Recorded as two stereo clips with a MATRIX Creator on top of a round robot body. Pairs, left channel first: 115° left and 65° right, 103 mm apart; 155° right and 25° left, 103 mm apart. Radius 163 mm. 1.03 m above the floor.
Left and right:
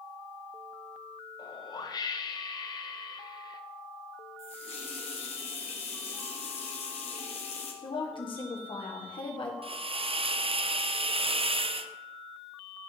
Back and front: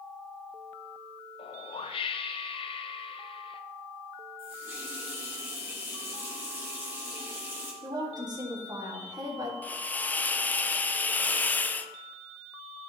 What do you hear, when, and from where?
1.4 s a whoosh: 165° left, 0.5 m
4.4 s a running tap: 90° left, 1.7 m
7.8 s a woman speaking: 75° left, 2.0 m
9.6 s a hiss: 85° right, 0.6 m